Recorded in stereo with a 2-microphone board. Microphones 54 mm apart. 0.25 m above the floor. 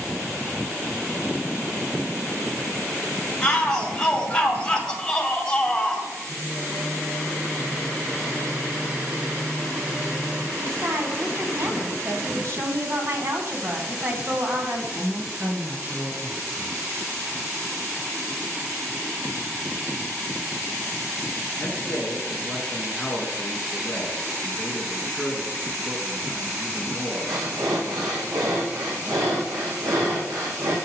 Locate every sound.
3.4 s a shout: 15° left (ahead or behind), 2.5 m; by 6.1 s 5° left (ahead or behind), 1.6 m
6.3 s singing: 50° right (ahead or behind), 1.5 m
10.6 s a woman speaking: 50° right (ahead or behind), 2.0 m
14.9 s a woman speaking: 30° right (ahead or behind), 3 m
21.6 s a man speaking: 15° left (ahead or behind), 2.5 m
27.3 s breathing: 90° right, 3 m